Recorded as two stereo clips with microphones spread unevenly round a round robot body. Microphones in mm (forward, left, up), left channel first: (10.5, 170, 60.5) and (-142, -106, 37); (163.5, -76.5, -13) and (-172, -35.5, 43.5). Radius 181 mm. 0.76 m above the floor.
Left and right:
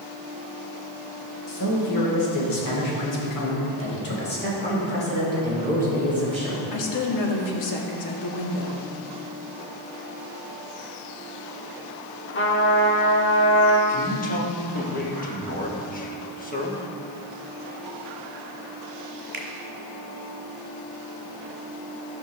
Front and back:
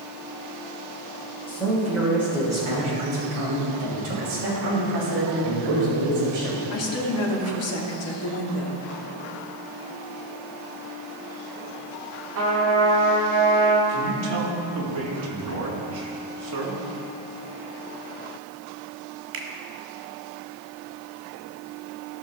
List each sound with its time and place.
1.5 s a man speaking: 75° left, 4 m; by 6.6 s 150° left, 4.5 m
6.7 s a woman speaking: 35° left, 1.4 m
12.3 s a trumpet: 115° left, 1.5 m
13.9 s a man speaking: 125° left, 2.0 m
19.3 s a finger snap: straight behind, 1.7 m